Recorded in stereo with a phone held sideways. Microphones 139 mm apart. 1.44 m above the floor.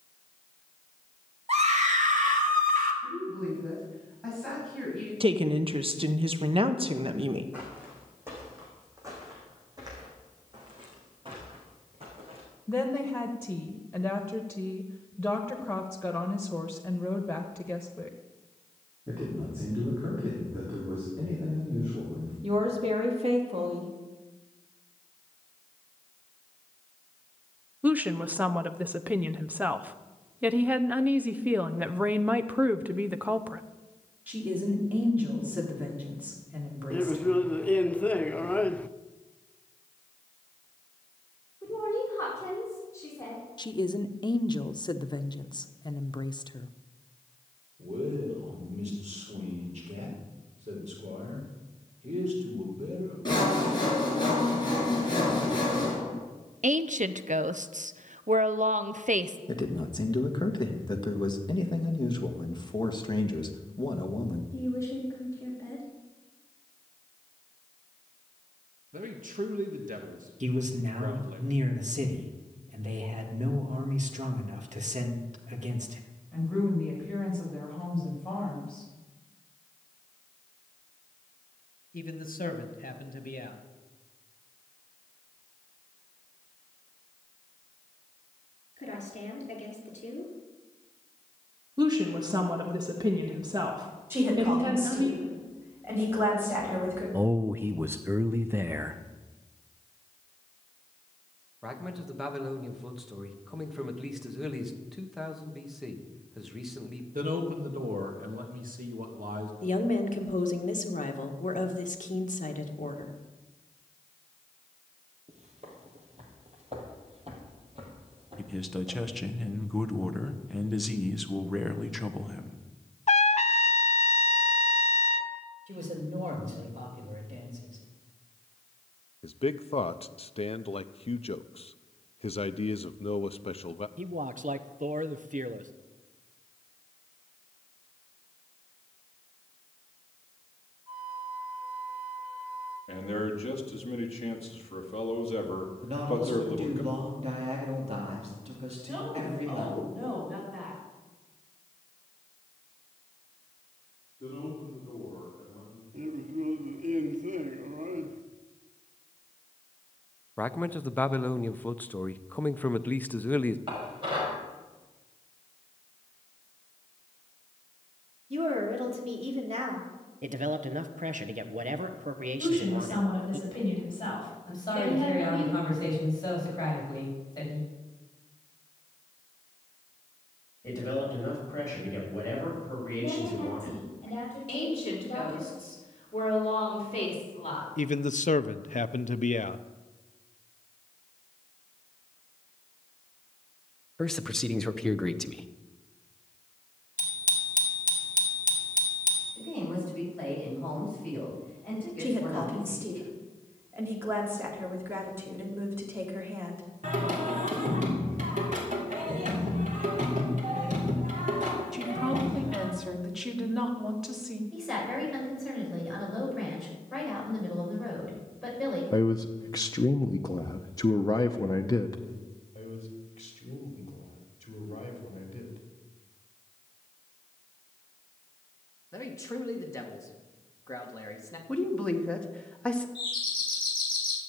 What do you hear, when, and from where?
1.5 s a scream: 50° right (ahead or behind), 2 m; by 2.9 s 75° right (ahead or behind), 3.5 m
3.0 s a woman speaking: 5° left (ahead or behind), 8.5 m
5.2 s a woman speaking: 40° right (ahead or behind), 1.0 m
7.5 s footsteps: 10° right (ahead or behind), 5.5 m; by 12.5 s 45° right (ahead or behind), 6 m
12.7 s a woman speaking: 10° left (ahead or behind), 1.2 m
19.1 s a man speaking: 15° right (ahead or behind), 4 m
22.4 s a woman speaking: 50° right (ahead or behind), 3 m
27.8 s a woman speaking: 10° right (ahead or behind), 0.8 m
34.3 s a woman speaking: 10° right (ahead or behind), 4.5 m
36.9 s a man speaking: 10° left (ahead or behind), 0.5 m
41.6 s a woman speaking: 20° left (ahead or behind), 5 m
43.6 s a woman speaking: 30° left (ahead or behind), 0.8 m
47.8 s a man speaking: 55° right (ahead or behind), 5 m
53.2 s sawing: 30° left (ahead or behind), 5.5 m
56.6 s a woman speaking: 60° right (ahead or behind), 0.7 m
59.5 s a man speaking: 30° left (ahead or behind), 1.7 m
64.5 s a woman speaking: 20° left (ahead or behind), 3 m
68.9 s a man speaking: 70° right (ahead or behind), 1.3 m
70.4 s a man speaking: 60° right (ahead or behind), 2.0 m
76.3 s a woman speaking: 5° left (ahead or behind), 7 m
81.9 s a man speaking: 90° left, 1.5 m
88.8 s a woman speaking: 60° left (ahead or behind), 4.5 m
91.8 s a woman speaking: 30° right (ahead or behind), 1.4 m
94.1 s a woman speaking: 15° right (ahead or behind), 7.5 m
97.1 s a man speaking: 15° right (ahead or behind), 0.5 m
101.6 s a man speaking: centre (ahead or behind), 1.9 m
107.1 s a man speaking: 80° right, 2.5 m
109.6 s a woman speaking: 65° left (ahead or behind), 1.7 m
115.3 s footsteps: 55° right (ahead or behind), 2.5 m; by 119.2 s 40° right (ahead or behind), 4 m
118.4 s a man speaking: centre (ahead or behind), 1.4 m
123.1 s a trumpet: 50° left (ahead or behind), 0.7 m
125.7 s a man speaking: 60° right (ahead or behind), 5 m
129.2 s a man speaking: 45° left (ahead or behind), 0.5 m
134.0 s a man speaking: 65° right (ahead or behind), 0.8 m
140.9 s a flute: 5° right (ahead or behind), 4.5 m
142.9 s a man speaking: 45° left (ahead or behind), 2 m
145.8 s a man speaking: 50° right (ahead or behind), 3 m
148.9 s a woman speaking: centre (ahead or behind), 7.5 m
154.2 s a man speaking: 35° left (ahead or behind), 4 m
155.9 s a man speaking: 65° right (ahead or behind), 1.0 m
160.4 s a man speaking: 10° left (ahead or behind), 0.6 m
163.7 s dishes clattering: 35° right (ahead or behind), 6 m
168.3 s a woman speaking: 50° right (ahead or behind), 3 m
170.2 s a man speaking: 65° right (ahead or behind), 1.1 m
172.4 s a woman speaking: 40° left (ahead or behind), 9 m
174.5 s a man speaking: 30° left (ahead or behind), 8 m
180.6 s a man speaking: 25° left (ahead or behind), 8.5 m
183.0 s a woman speaking: 55° left (ahead or behind), 6.5 m
184.5 s a woman speaking: 45° left (ahead or behind), 4 m
187.8 s a man speaking: 60° left (ahead or behind), 0.5 m
194.0 s a man speaking: 5° left (ahead or behind), 0.8 m
197.0 s a bicycle bell: 70° right (ahead or behind), 3.5 m
199.3 s a woman speaking: 10° left (ahead or behind), 9 m
202.0 s a woman speaking: 15° right (ahead or behind), 3.5 m
206.8 s singing: 65° right (ahead or behind), 3.5 m
211.7 s a woman speaking: 5° right (ahead or behind), 3 m
214.5 s a woman speaking: centre (ahead or behind), 8 m
218.9 s a man speaking: 25° left (ahead or behind), 0.7 m
222.5 s a man speaking: 55° left (ahead or behind), 3.5 m
228.9 s a man speaking: 25° left (ahead or behind), 2.5 m
231.5 s a woman speaking: 10° left (ahead or behind), 1.7 m
232.9 s a doorbell: 40° left (ahead or behind), 7.5 m